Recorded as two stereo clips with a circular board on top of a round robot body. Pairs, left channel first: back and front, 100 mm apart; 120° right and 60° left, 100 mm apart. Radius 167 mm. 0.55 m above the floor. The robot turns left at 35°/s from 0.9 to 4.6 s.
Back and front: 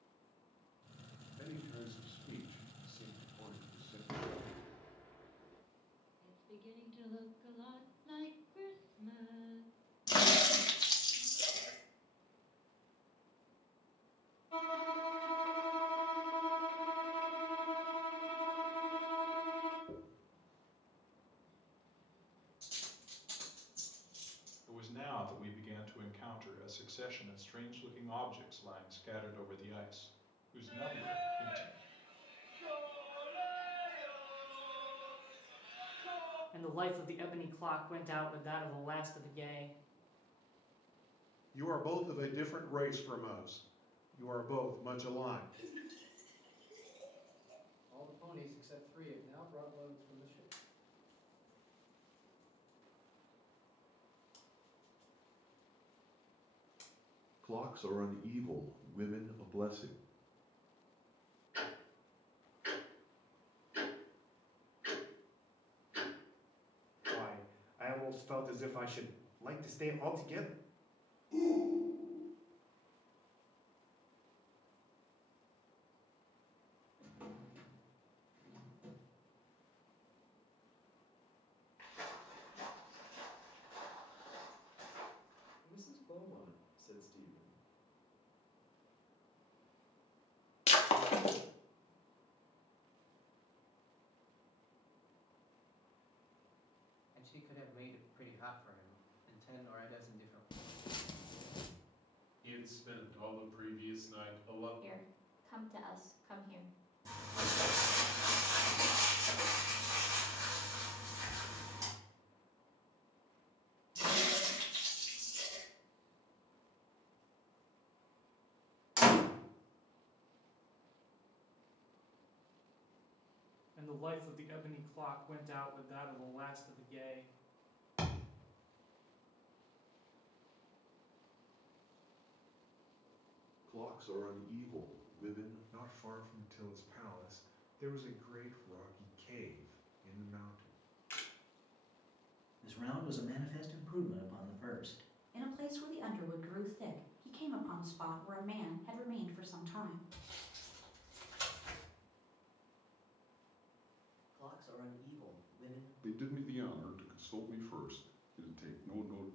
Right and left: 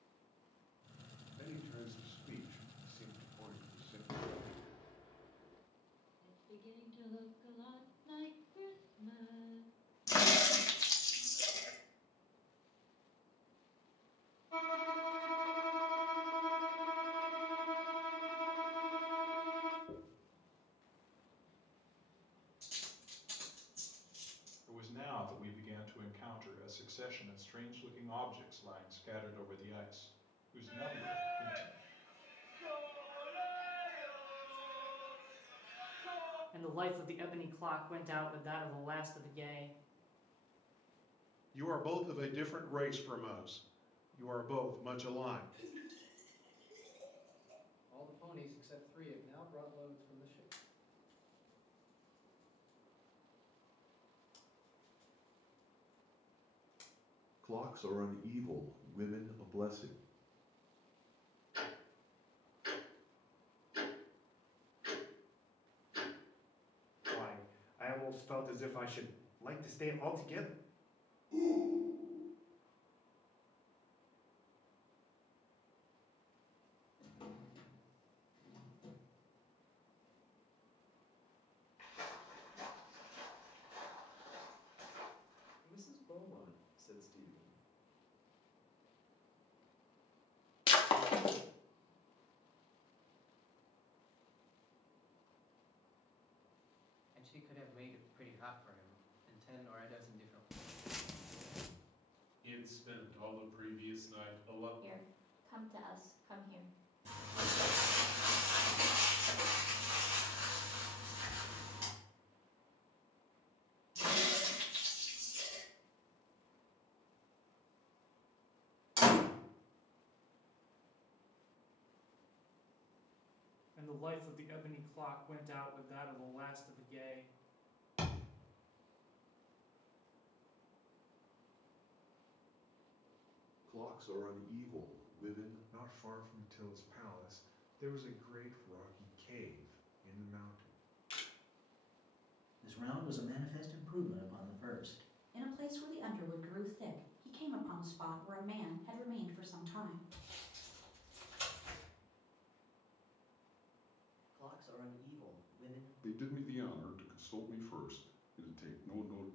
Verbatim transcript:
Many turns of speech seem to point to the simple. It's beginning to look a lot like Christmas. It was now that we began to encounter a succession of strange-looking objects lying scattered over the ice, whose number continued. And the life of the ebony clock went out with that of the last of the gay. You are both of a different race from us. You are both much alike. All the ponies except three have now brought loads from the ship. Clocks are an evil, women a blessing. Why, I almost felt as if I should like to stay altogether. Missus Beaumont, said Stephen. And she could have made it pretty hot for him, in ten or a dozen different ways. He had spent all the previous night alone. Here, come to us. Come here. And the life of the ebony clock went out with that of the last of the gay. Clocks are an evil, women. Not far from Til's palace, there was a great rocky cave in the mountain. This round was a manifest improvement upon the first. In a place where the underwood grew thick, he came upon a spot where a man had remained for some time. Clocks are an evil, women. They did me the honor to consult me first. It'd take no note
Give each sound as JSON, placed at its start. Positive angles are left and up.
{"t": 1.4, "sound": "a man speaking", "azimuth_deg": -140, "distance_m": 1.0}
{"t": 4.1, "sound": "an explosion", "azimuth_deg": -90, "distance_m": 0.8}
{"t": 6.2, "sound": "singing", "azimuth_deg": -90, "distance_m": 0.9}
{"t": 10.1, "sound": "a crack", "azimuth_deg": -160, "distance_m": 0.8}
{"t": 14.5, "sound": "a violin", "azimuth_deg": -165, "distance_m": 0.9}
{"t": 19.9, "sound": "a dropped coin", "azimuth_deg": 40, "distance_m": 0.5}
{"t": 24.7, "sound": "a man speaking", "azimuth_deg": 90, "distance_m": 1.3}
{"t": 30.7, "sound": "singing", "azimuth_deg": 0, "distance_m": 0.9}
{"t": 36.5, "sound": "a man speaking", "azimuth_deg": 120, "distance_m": 1.0}
{"t": 41.5, "sound": "a man speaking", "azimuth_deg": 145, "distance_m": 0.8}
{"t": 45.5, "sound": "a splash", "azimuth_deg": 45, "distance_m": 1.3}
{"t": 47.9, "sound": "a man speaking", "azimuth_deg": -55, "distance_m": 1.5}
{"t": 50.5, "sound": "a pop", "azimuth_deg": -165, "distance_m": 0.8}
{"t": 57.4, "sound": "a man speaking", "azimuth_deg": 50, "distance_m": 0.7}
{"t": 61.5, "sound": "ticking", "azimuth_deg": 70, "distance_m": 2.0}
{"t": 67.1, "sound": "a man speaking", "azimuth_deg": -60, "distance_m": 1.2}
{"t": 71.3, "sound": "a shout", "azimuth_deg": 90, "distance_m": 1.5}
{"t": 77.0, "sound": "a drawer", "azimuth_deg": -75, "distance_m": 0.6}
{"t": 81.8, "sound": "footsteps", "azimuth_deg": -105, "distance_m": 0.8}
{"t": 85.6, "sound": "a man speaking", "azimuth_deg": -165, "distance_m": 1.1}
{"t": 90.7, "sound": "breaking glass", "azimuth_deg": -160, "distance_m": 0.5}
{"t": 97.2, "sound": "a man speaking", "azimuth_deg": 135, "distance_m": 1.3}
{"t": 100.5, "sound": "tearing paper", "azimuth_deg": 145, "distance_m": 0.5}
{"t": 102.4, "sound": "a man speaking", "azimuth_deg": 45, "distance_m": 1.9}
{"t": 104.8, "sound": "a woman speaking", "azimuth_deg": 80, "distance_m": 1.7}
{"t": 107.0, "sound": "crumpling", "azimuth_deg": 60, "distance_m": 1.5}
{"t": 114.0, "sound": "a crack", "azimuth_deg": 45, "distance_m": 1.6}
{"t": 119.0, "sound": "a door slam", "azimuth_deg": 85, "distance_m": 2.0}
{"t": 123.8, "sound": "a man speaking", "azimuth_deg": -70, "distance_m": 1.2}
{"t": 128.0, "sound": "a thud", "azimuth_deg": 65, "distance_m": 0.7}
{"t": 133.7, "sound": "a man speaking", "azimuth_deg": 65, "distance_m": 2.0}
{"t": 135.7, "sound": "a man speaking", "azimuth_deg": 45, "distance_m": 0.8}
{"t": 141.1, "sound": "a camera shutter", "azimuth_deg": -115, "distance_m": 0.7}
{"t": 142.6, "sound": "a man speaking", "azimuth_deg": 95, "distance_m": 1.6}
{"t": 145.3, "sound": "a woman speaking", "azimuth_deg": 70, "distance_m": 1.4}
{"t": 150.1, "sound": "sawing", "azimuth_deg": 50, "distance_m": 1.8}
{"t": 154.3, "sound": "a man speaking", "azimuth_deg": 45, "distance_m": 2.0}
{"t": 156.0, "sound": "a man speaking", "azimuth_deg": -65, "distance_m": 0.9}